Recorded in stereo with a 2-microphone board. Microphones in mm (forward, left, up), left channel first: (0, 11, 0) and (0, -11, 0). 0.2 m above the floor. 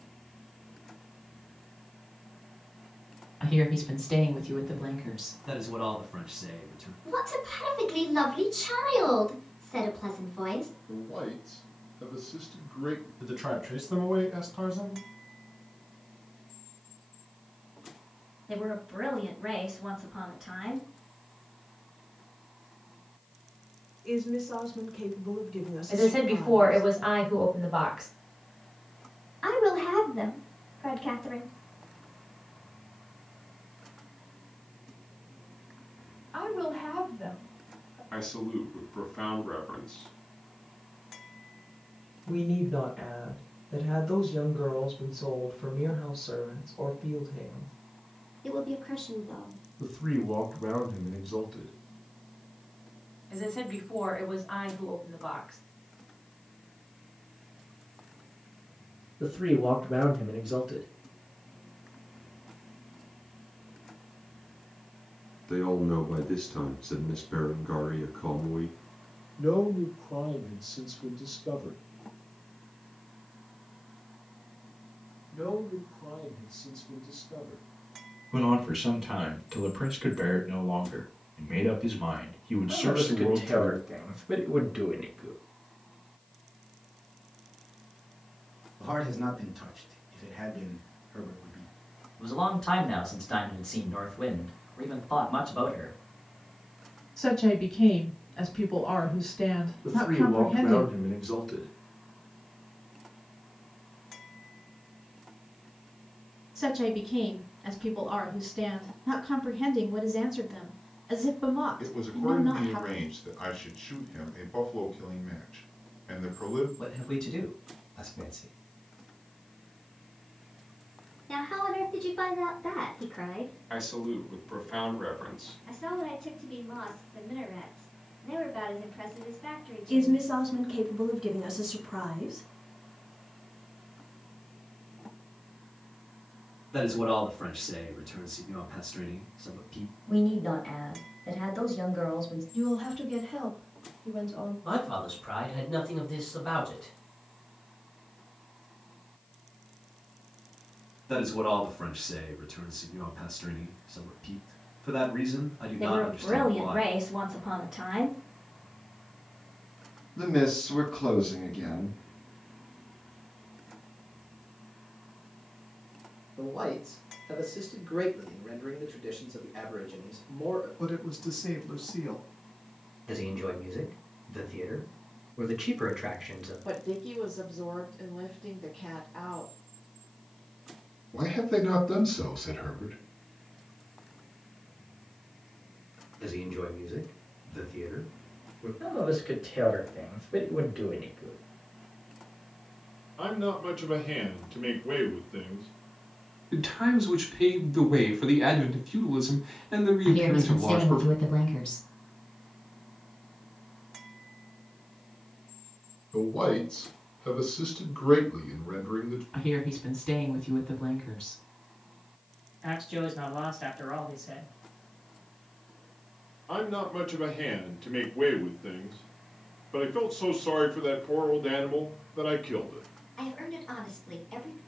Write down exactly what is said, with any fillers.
I hear he's been staying with you at the Blenkers. That is what all the French say, Bertram. What a perfectly lovely child, said a pleasant voice. The Whites have assisted great... Did the tribe chase them away? Asked Tarzan. They were a brilliant race once upon a time. Is Miss Osmond capable of giving us... As I said before, it was I who opened the box. I will have them, cried Catherine. I will have them. I salute with profound reverence. We need not add that had those young girls been sold for mere house servants or field hands, it will be a crushing blow. The three walked round him and exulted. As I said before, it was I who opened the box. The three walked round him and exulted. They all know by this time, said Miss Berengaria calmly. No new crime had since been discovered. No new crime had since been discovered. Went on for some time, till the prince could bear it no longer, and made up his mind he would search the world through things, but it wouldn't do any good. The heart has not been touched. If it had been, Herbert would be. It was a long time now since Diamond had seen North Wind, or even thought much about her. Such I became, as people are who stand, the not three walked round him and exulted. Such I became, as people are who stand, not comprehending what is answered them, as if bemocked. It was accordingly arranged that I should shoot him a buffalo-killing match, and the prolific... What have we to do? asked Nancy. Now how on earth did you find out that? He cried. I salute with profound reverence. I saw what I took to be mosques and minarets. They were about as impressive as factory tools. Is Miss Osmond capable of giving us a surprise? That is what all the French say, returned Signor Pastrini, somewhat piqued. We need not add that had those young girls been... You will have to get help, he went on. My father's pride had nothing of this about it. That is what all the French say, returned Signor Pastrini, somewhat piqued. For that reason, I do they not understand why. They were a brilliant race once upon a time. The mists were closing again. The Whites have assisted greatly in rendering the traditions of the Aborigines more... But it was to save Lucille. Does he enjoy music, the theater, or the cheaper attractions of... But Dickie was absorbed in lifting the cat out. Why have they not done so, said Herbert. Does he enjoy music, the theater? None of us could tell her things, but it wouldn't do any good. I'm not much of a hand to make way with things. In times which paved the way for the advent of feudalism and the reappearance of large... with you at the Blenkers. The Whites have assisted greatly in rendering the... I hear he's been staying with you at the Blenkers. Perhaps Joe is not lost after all, he said. I'm not much of a hand to make way with things, but I felt so sorry for that poor old animal that I killed it. I have earned it honestly every...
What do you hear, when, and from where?
3.4 s a woman speaking: 30° left (ahead or behind), 1.3 m; by 5.4 s 10° right (ahead or behind), 1.2 m
5.5 s a man speaking: 25° right (ahead or behind), 1.2 m
7.0 s a woman speaking: 15° left (ahead or behind), 1.8 m
10.9 s a man speaking: 15° left (ahead or behind), 2 m
13.2 s a man speaking: 25° right (ahead or behind), 1.2 m
18.5 s a woman speaking: 20° right (ahead or behind), 2.5 m
24.0 s a woman speaking: 10° right (ahead or behind), 2 m
25.9 s a woman speaking: 25° right (ahead or behind), 1.1 m
29.4 s a woman speaking: 20° left (ahead or behind), 1.1 m
36.3 s a woman speaking: 5° left (ahead or behind), 1.4 m
38.1 s a man speaking: 25° left (ahead or behind), 1.7 m
42.3 s a woman speaking: 10° left (ahead or behind), 2.0 m
48.4 s a woman speaking: 10° left (ahead or behind), 1.2 m
49.8 s a man speaking: centre (ahead or behind), 1.3 m
53.3 s a woman speaking: 20° left (ahead or behind), 1.4 m
59.2 s a man speaking: 20° right (ahead or behind), 1.8 m
65.5 s a man speaking: 30° left (ahead or behind), 1.2 m
69.4 s a man speaking: 5° right (ahead or behind), 2 m
75.3 s a man speaking: 25° left (ahead or behind), 1.3 m
78.3 s a man speaking: 15° right (ahead or behind), 1.6 m
82.7 s a man speaking: 30° right (ahead or behind), 1.5 m
88.8 s a man speaking: 15° right (ahead or behind), 1.5 m
92.2 s a man speaking: 30° left (ahead or behind), 1.7 m
97.2 s a woman speaking: 25° left (ahead or behind), 1.1 m
99.8 s a man speaking: 10° left (ahead or behind), 1.7 m
106.5 s a woman speaking: 25° right (ahead or behind), 1.8 m
111.8 s a man speaking: 30° left (ahead or behind), 1.5 m
116.8 s a man speaking: 35° left (ahead or behind), 1.6 m
121.3 s a woman speaking: 15° left (ahead or behind), 1.2 m
123.7 s a man speaking: 10° right (ahead or behind), 1.6 m
125.7 s a woman speaking: 25° left (ahead or behind), 1.8 m
129.9 s a woman speaking: 25° right (ahead or behind), 1.7 m
136.7 s a man speaking: 10° left (ahead or behind), 1.6 m
140.1 s a woman speaking: 15° left (ahead or behind), 2.0 m
142.5 s a woman speaking: centre (ahead or behind), 1.7 m
144.6 s a man speaking: 15° left (ahead or behind), 1.7 m
151.1 s a man speaking: 20° left (ahead or behind), 1.2 m
155.8 s a woman speaking: 20° right (ahead or behind), 1.8 m
160.2 s a man speaking: 25° left (ahead or behind), 1.7 m
166.4 s a man speaking: 15° left (ahead or behind), 1.2 m
170.8 s a woman speaking: 20° left (ahead or behind), 1.1 m
173.1 s a man speaking: 15° right (ahead or behind), 1.5 m
176.7 s a woman speaking: 15° left (ahead or behind), 1.2 m
181.1 s a man speaking: 15° left (ahead or behind), 2 m
186.2 s a man speaking: 10° left (ahead or behind), 1.7 m
188.8 s a man speaking: 10° right (ahead or behind), 2.0 m
193.2 s a man speaking: 15° right (ahead or behind), 2.5 m
196.5 s a man speaking: 10° right (ahead or behind), 1.0 m
200.1 s a woman speaking: 45° left (ahead or behind), 1.5 m
206.1 s a man speaking: 40° left (ahead or behind), 1.4 m
209.3 s a woman speaking: 25° left (ahead or behind), 1.6 m
212.6 s a man speaking: centre (ahead or behind), 1.1 m
216.5 s a man speaking: 15° left (ahead or behind), 1.1 m
223.2 s a woman speaking: 25° left (ahead or behind), 1.6 m